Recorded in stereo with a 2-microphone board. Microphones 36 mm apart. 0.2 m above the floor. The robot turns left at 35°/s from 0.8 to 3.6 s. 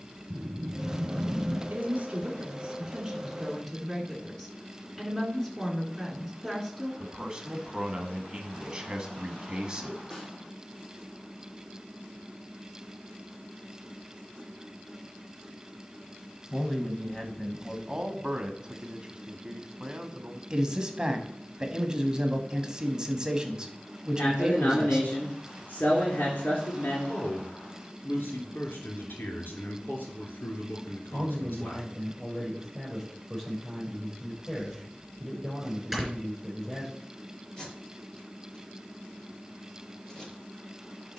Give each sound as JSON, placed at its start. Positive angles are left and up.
{"t": 0.3, "sound": "a whoosh", "side_deg": -40, "distance_m": 1.1}
{"t": 1.7, "sound": "a woman speaking", "azimuth_deg": -120, "distance_m": 2.5}
{"t": 7.0, "sound": "a man speaking", "side_deg": -20, "distance_m": 1.3}
{"t": 10.1, "sound": "a snare drum", "side_deg": 10, "distance_m": 4.5}
{"t": 16.5, "sound": "a man speaking", "side_deg": 15, "distance_m": 1.3}
{"t": 17.9, "sound": "a man speaking", "side_deg": -25, "distance_m": 1.1}
{"t": 20.5, "sound": "a man speaking", "side_deg": -20, "distance_m": 1.1}
{"t": 24.2, "sound": "a man speaking", "side_deg": 60, "distance_m": 3.0}
{"t": 27.1, "sound": "a man speaking", "side_deg": 65, "distance_m": 2.5}
{"t": 31.1, "sound": "a man speaking", "side_deg": 10, "distance_m": 4.5}
{"t": 35.9, "sound": "snoring", "side_deg": -5, "distance_m": 3.5}
{"t": 37.6, "sound": "tape being pulled", "side_deg": 15, "distance_m": 4.5}